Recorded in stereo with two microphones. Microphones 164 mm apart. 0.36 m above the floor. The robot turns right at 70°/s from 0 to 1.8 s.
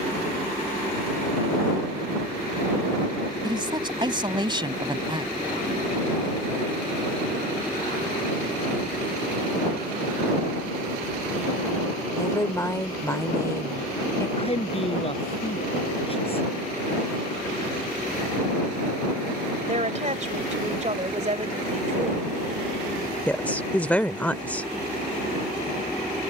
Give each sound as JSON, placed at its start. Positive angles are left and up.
{"t": 3.4, "sound": "a man speaking", "side_deg": -30}
{"t": 12.1, "sound": "a woman speaking", "side_deg": 20}
{"t": 14.4, "sound": "a man speaking", "side_deg": 35}
{"t": 19.6, "sound": "a woman speaking", "side_deg": -45}
{"t": 23.3, "sound": "a woman speaking", "side_deg": 10}